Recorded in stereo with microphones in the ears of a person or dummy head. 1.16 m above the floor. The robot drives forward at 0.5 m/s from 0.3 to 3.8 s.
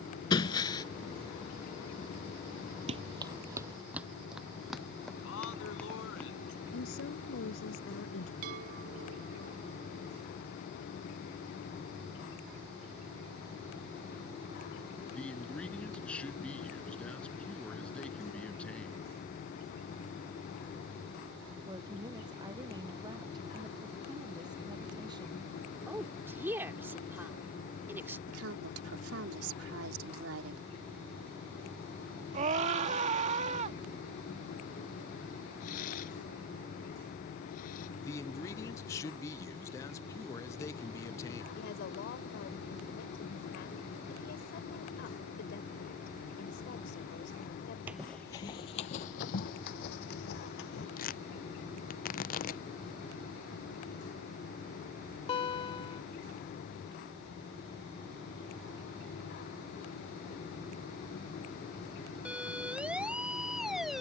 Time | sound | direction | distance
0.3 | breaking glass | 20° left (ahead or behind) | ?
2.9 | running footsteps | 35° right (ahead or behind) | ?
5.2 | a man speaking | 80° left | ?
6.7 | a woman speaking | 85° left | ?
8.4 | a chime | 60° right (ahead or behind) | ?
15.1 | a man speaking | 5° left (ahead or behind) | ?
21.7 | a woman speaking | 20° right (ahead or behind) | ?
25.9 | a woman speaking | 15° right (ahead or behind) | ?
28.3 | a woman speaking | 75° right (ahead or behind) | ?
32.3 | a scream | 35° right (ahead or behind) | ?
35.6 | a rattle | 50° left (ahead or behind) | ?
38.0 | a man speaking | 20° left (ahead or behind) | ?
41.5 | a woman speaking | 60° left (ahead or behind) | ?
47.9 | running footsteps | 10° right (ahead or behind) | ?
51.0 | tearing paper | 45° left (ahead or behind) | ?
55.3 | a guitar | 25° left (ahead or behind) | ?
62.2 | a siren | 10° right (ahead or behind) | ?